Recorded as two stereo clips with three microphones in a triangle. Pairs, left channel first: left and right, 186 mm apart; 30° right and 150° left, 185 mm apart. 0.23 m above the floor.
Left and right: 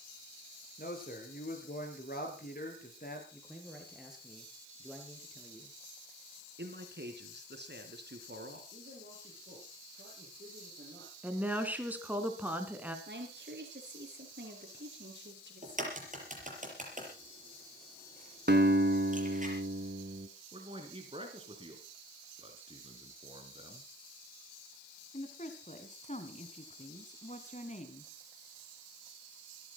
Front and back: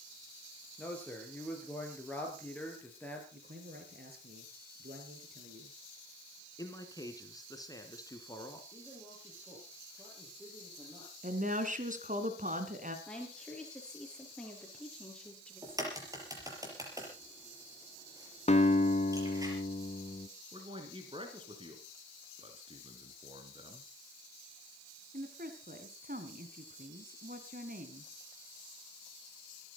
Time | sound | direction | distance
0.8 | a man speaking | 50° left | 4.5 m
3.3 | a man speaking | 175° right | 4.5 m
6.6 | a man speaking | 100° right | 3 m
8.7 | a woman speaking | 130° right | 8.5 m
11.2 | a woman speaking | 170° right | 2.5 m
13.1 | a woman speaking | 115° right | 5 m
15.6 | a crack | 140° right | 5 m
18.5 | a guitar | 80° right | 1.7 m
20.5 | a man speaking | 150° right | 3.5 m
25.1 | a woman speaking | 130° left | 2.5 m